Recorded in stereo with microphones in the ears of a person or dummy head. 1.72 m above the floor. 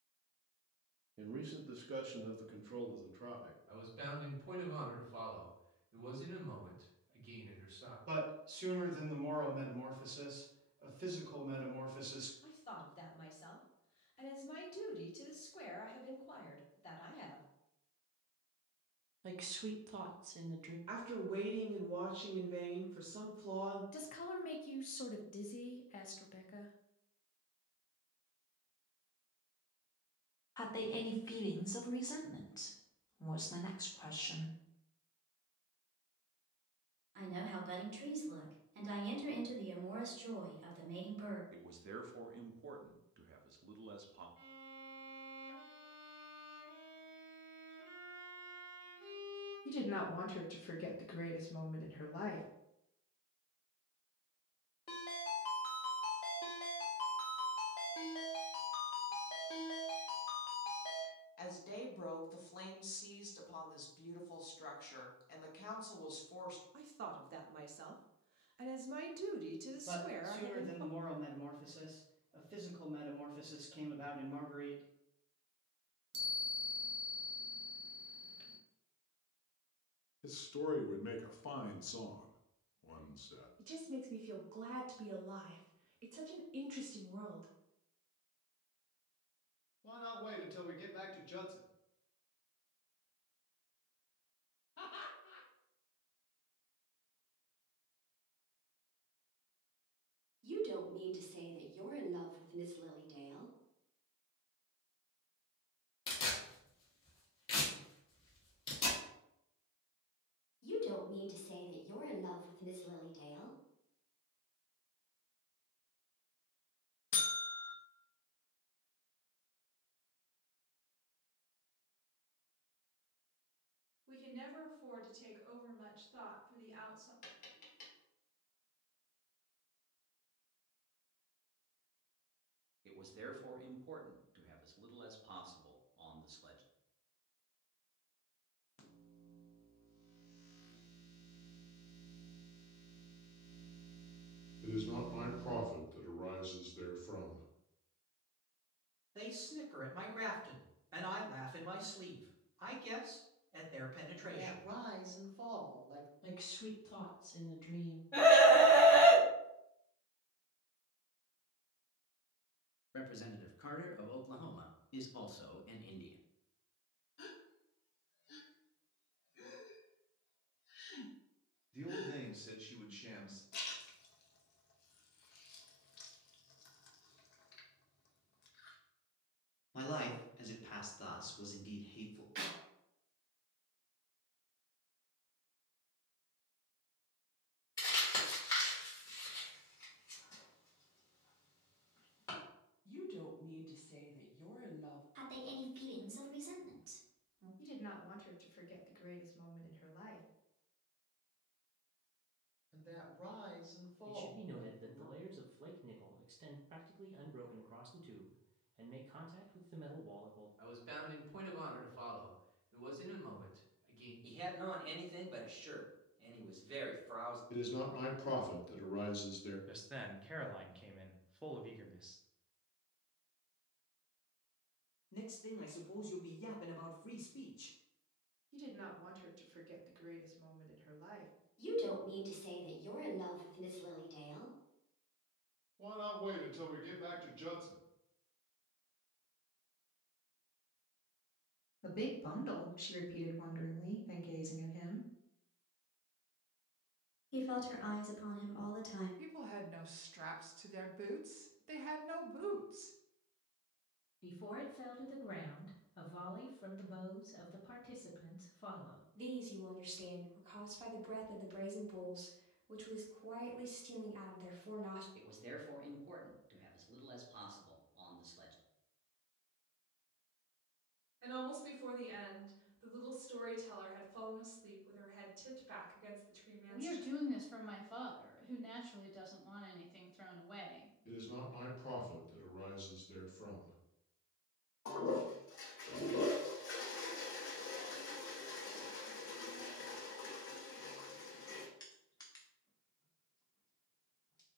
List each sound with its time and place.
1.2 s a man speaking: 35° right (ahead or behind), 0.5 m; by 3.6 s 65° right (ahead or behind), 1.4 m
3.7 s a man speaking: 55° right (ahead or behind), 2.0 m
8.1 s a man speaking: 55° right (ahead or behind), 2 m
12.4 s a woman speaking: 35° left (ahead or behind), 1.7 m
19.2 s a woman speaking: 45° right (ahead or behind), 0.6 m
20.9 s a woman speaking: 40° right (ahead or behind), 0.8 m
23.9 s a woman speaking: 35° left (ahead or behind), 0.5 m
30.6 s a woman speaking: 15° left (ahead or behind), 0.6 m
37.1 s a woman speaking: 60° right (ahead or behind), 1.7 m
41.5 s a man speaking: 60° right (ahead or behind), 0.6 m
44.4 s a violin: 35° right (ahead or behind), 2 m
49.6 s a woman speaking: 50° left (ahead or behind), 0.6 m
54.9 s a ringtone: 20° left (ahead or behind), 0.6 m
61.4 s a woman speaking: 50° left (ahead or behind), 1.0 m
66.7 s a woman speaking: 50° right (ahead or behind), 0.7 m
69.9 s a man speaking: 30° right (ahead or behind), 1.1 m
76.1 s a chime: 35° right (ahead or behind), 0.6 m
80.2 s a man speaking: 65° left (ahead or behind), 0.6 m
83.6 s a woman speaking: 45° right (ahead or behind), 0.8 m
89.8 s a man speaking: 50° left (ahead or behind), 0.9 m
94.8 s laughter: 60° left (ahead or behind), 0.5 m
100.4 s a woman speaking: 70° right (ahead or behind), 1.4 m
106.1 s tearing paper: 30° left (ahead or behind), 1.3 m
110.6 s a woman speaking: 60° left (ahead or behind), 1.2 m
117.1 s a buzzer: 40° left (ahead or behind), 0.8 m
124.1 s a woman speaking: 75° right (ahead or behind), 2.0 m
127.2 s tapping: 50° left (ahead or behind), 1.3 m
132.8 s a man speaking: 60° right (ahead or behind), 0.9 m
138.8 s a microwave: 35° left (ahead or behind), 0.6 m
144.6 s a man speaking: 15° left (ahead or behind), 1.8 m
149.2 s a man speaking: 20° right (ahead or behind), 1.7 m
154.2 s a woman speaking: 60° right (ahead or behind), 1.6 m
156.2 s a woman speaking: 50° left (ahead or behind), 1.6 m
158.1 s a scream: 15° left (ahead or behind), 1.6 m
162.9 s a man speaking: 80° left, 0.7 m
167.2 s a gasp: 60° left (ahead or behind), 0.6 m
171.7 s a man speaking: 10° right (ahead or behind), 1.0 m
173.5 s a splash: 55° left (ahead or behind), 0.7 m
179.7 s a man speaking: 40° left (ahead or behind), 1.3 m
182.3 s a clap: 55° right (ahead or behind), 1.5 m
187.8 s crumpling: 15° left (ahead or behind), 1.4 m
192.8 s a woman speaking: 20° left (ahead or behind), 1.0 m
195.2 s a woman speaking: 75° right (ahead or behind), 1.8 m
197.6 s a woman speaking: 45° left (ahead or behind), 0.9 m
202.7 s a woman speaking: 10° right (ahead or behind), 1.9 m
204.1 s a man speaking: 35° right (ahead or behind), 0.7 m
210.6 s a man speaking: 75° right (ahead or behind), 1.8 m
214.2 s a man speaking: 35° right (ahead or behind), 1.8 m
217.5 s a man speaking: 55° left (ahead or behind), 1.1 m
219.7 s a man speaking: 5° right (ahead or behind), 0.8 m
225.1 s a man speaking: 70° left (ahead or behind), 0.9 m
228.5 s a woman speaking: 80° right, 1.2 m
231.6 s a woman speaking: 35° left (ahead or behind), 2.0 m
235.8 s a man speaking: 45° right (ahead or behind), 1.5 m
241.8 s a woman speaking: 45° left (ahead or behind), 0.9 m
247.3 s a woman speaking: 65° left (ahead or behind), 1.2 m
249.2 s a woman speaking: 45° right (ahead or behind), 0.7 m
254.2 s a woman speaking: 20° left (ahead or behind), 0.7 m
259.1 s a woman speaking: 40° right (ahead or behind), 2 m
265.1 s a man speaking: 50° right (ahead or behind), 1.4 m
271.2 s a woman speaking: 80° right, 1.8 m
276.7 s a woman speaking: centre (ahead or behind), 0.8 m
281.1 s a man speaking: 45° left (ahead or behind), 1.8 m
284.9 s a toilet flushing: 55° left (ahead or behind), 0.7 m
291.8 s crushing: 15° left (ahead or behind), 0.5 m